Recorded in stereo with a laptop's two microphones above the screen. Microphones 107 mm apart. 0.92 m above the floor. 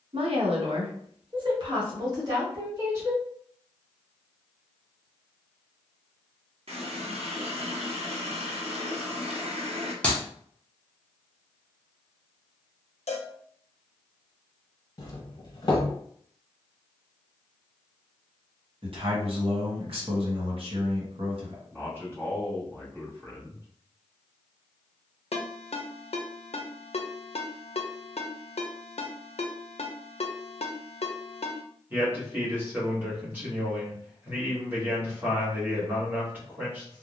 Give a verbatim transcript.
My Eleanor, is it possible to doubt their engagement? The tide was low, exposing the luxuriant growth of. Not at all, my good friend. He had to feed his cylinder continually, and he even began to find that he had not enough to quench the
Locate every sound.
0.1 s a woman speaking: 60° right (ahead or behind), 0.9 m; by 3.2 s 25° right (ahead or behind), 1.8 m
6.7 s a running tap: 70° right (ahead or behind), 0.8 m
10.0 s a clap: 10° left (ahead or behind), 0.7 m
13.1 s a cowbell: 85° left, 0.6 m
15.0 s a doorbell: 40° left (ahead or behind), 0.9 m
18.8 s a man speaking: 60° right (ahead or behind), 1.2 m
21.7 s a man speaking: 25° right (ahead or behind), 1.8 m
25.3 s a ringtone: 70° left (ahead or behind), 0.5 m
31.9 s a man speaking: 20° right (ahead or behind), 1.4 m